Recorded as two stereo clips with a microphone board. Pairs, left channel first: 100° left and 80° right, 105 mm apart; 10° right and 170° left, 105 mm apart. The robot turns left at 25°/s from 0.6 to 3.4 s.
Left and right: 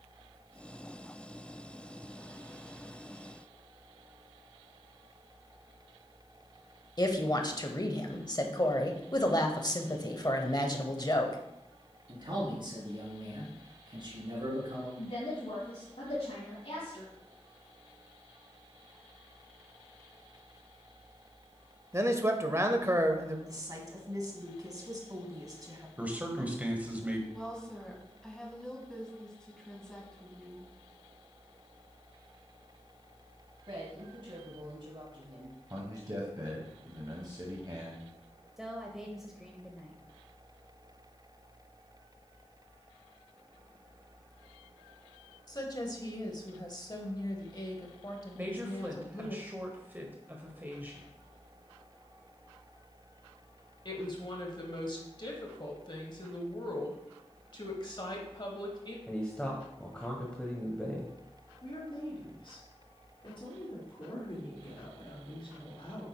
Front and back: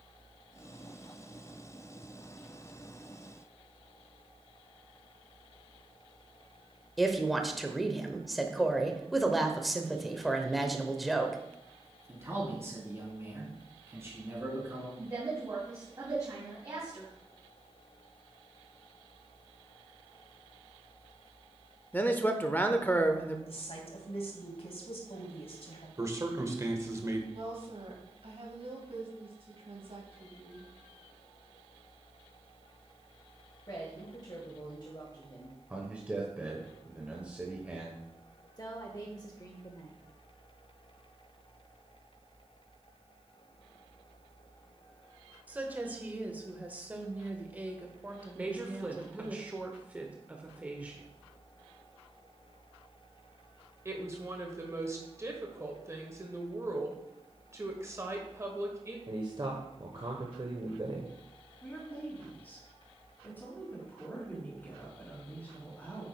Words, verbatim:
"If you want to read him," said Corey, with a laugh of sympathy for an imaginable joke. "He told me," said the young man, "and she never become..." Then the dwarfess of the Chinaman asked her. Then they swept around the curve, and the, the sight of Miss Lucas was odious to her. Her circumstances made... "Well, sir, I have a little business to transact with you." Fred, imperturbable, interrupted him. On his deathbed, with an unsteady hand. So I bade Missus Green good night. Such as he is, who has so near the egg of Barton. Major Flint had a short fit of aphasia. It was one of the most difficult things in the world to excite public interest. And he stopped while contemplating the bay. "We are ladies. It's only the poor being uh, a reasonable hour."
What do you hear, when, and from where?
7.0 s a woman speaking: 80° left, 1.1 m
12.1 s a man speaking: 125° right, 3.5 m
15.0 s a woman speaking: 115° left, 3 m
21.9 s a man speaking: 65° right, 0.9 m
23.5 s a woman speaking: 25° right, 2.5 m
26.0 s a man speaking: 145° right, 1.5 m
27.3 s a woman speaking: 175° right, 2 m
33.7 s a woman speaking: 50° right, 1.8 m
35.7 s a man speaking: 115° right, 1.4 m
38.6 s a woman speaking: straight ahead, 1.0 m
45.5 s a woman speaking: 105° left, 1.4 m
48.4 s a woman speaking: 130° right, 1.0 m
53.9 s a woman speaking: 120° left, 1.3 m
59.1 s a man speaking: 175° left, 1.3 m
61.6 s a woman speaking: 60° left, 4.5 m